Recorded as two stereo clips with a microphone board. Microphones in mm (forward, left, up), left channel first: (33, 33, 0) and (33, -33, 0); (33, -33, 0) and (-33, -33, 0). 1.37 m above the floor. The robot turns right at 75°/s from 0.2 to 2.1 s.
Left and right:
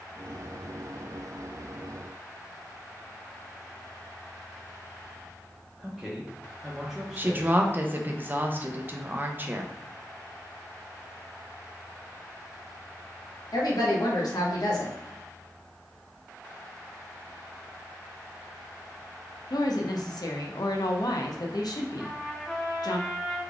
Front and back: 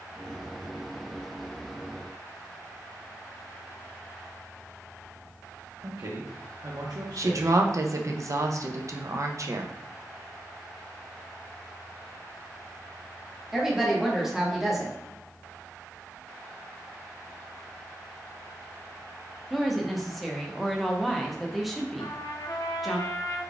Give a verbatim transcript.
She dropped as if exhausted into her armchair. Everybody wonders how he does it. Nor is it necessary or at all wise that they should be. John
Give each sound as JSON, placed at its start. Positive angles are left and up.
{"t": 5.8, "sound": "a man speaking", "azimuth_deg": -175, "distance_m": 0.8}
{"t": 7.2, "sound": "a woman speaking", "azimuth_deg": -145, "distance_m": 0.5}
{"t": 13.5, "sound": "a woman speaking", "azimuth_deg": 95, "distance_m": 1.1}
{"t": 19.5, "sound": "a woman speaking", "azimuth_deg": 90, "distance_m": 0.7}
{"t": 22.0, "sound": "a trumpet", "azimuth_deg": 10, "distance_m": 0.6}